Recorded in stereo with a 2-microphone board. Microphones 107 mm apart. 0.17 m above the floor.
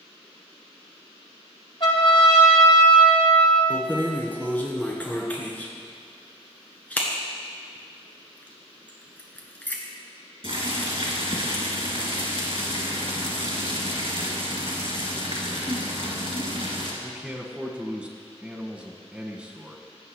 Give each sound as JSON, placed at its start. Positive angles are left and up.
{"t": 1.8, "sound": "a trumpet", "side_deg": 60, "distance_m": 2.5}
{"t": 3.7, "sound": "keys jangling", "side_deg": 15, "distance_m": 1.4}
{"t": 10.4, "sound": "boiling", "side_deg": -60, "distance_m": 2.5}
{"t": 17.0, "sound": "a man speaking", "side_deg": -10, "distance_m": 1.3}